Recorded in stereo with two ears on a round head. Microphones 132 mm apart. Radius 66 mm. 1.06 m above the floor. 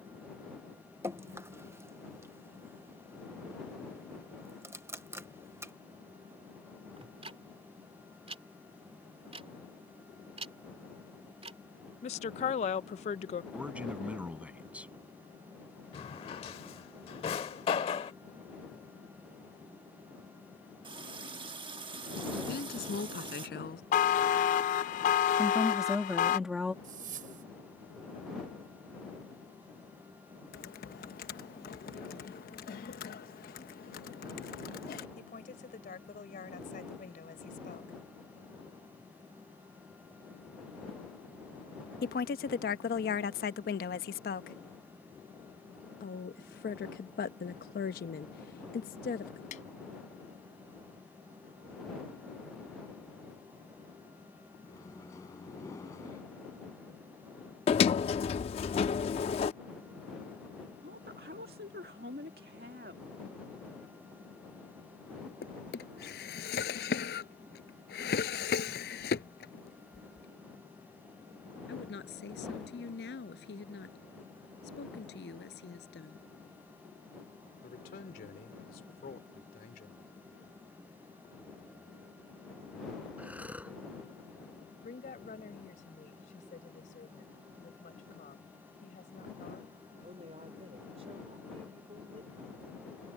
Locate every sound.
1.0 s dripping: 20° right (ahead or behind)
7.0 s ticking: 45° right (ahead or behind)
12.0 s a woman speaking: 45° left (ahead or behind)
13.5 s a man speaking: 10° right (ahead or behind)
15.9 s a drawer: 40° left (ahead or behind)
20.8 s a running tap: 35° right (ahead or behind)
22.5 s a woman speaking: 70° left (ahead or behind)
23.9 s a buzzer: 55° left (ahead or behind)
25.4 s a woman speaking: 5° right (ahead or behind)
26.8 s a whoosh: 65° right (ahead or behind)
30.5 s typing on a keyboard: 70° left (ahead or behind)
35.2 s a woman speaking: 55° left (ahead or behind)
42.0 s a woman speaking: 70° left (ahead or behind)
46.0 s a woman speaking: 65° left (ahead or behind)
49.5 s a snare drum: 50° left (ahead or behind)
54.6 s a microwave: 20° left (ahead or behind)
57.7 s a sliding door: 40° left (ahead or behind)
60.8 s a woman speaking: 80° right
65.4 s a drawer: 75° left (ahead or behind)
71.7 s a woman speaking: 80° left
77.6 s a man speaking: 70° left (ahead or behind)
83.2 s breathing: 10° right (ahead or behind)
84.8 s a woman speaking: 55° left (ahead or behind)
90.0 s a woman speaking: 40° right (ahead or behind)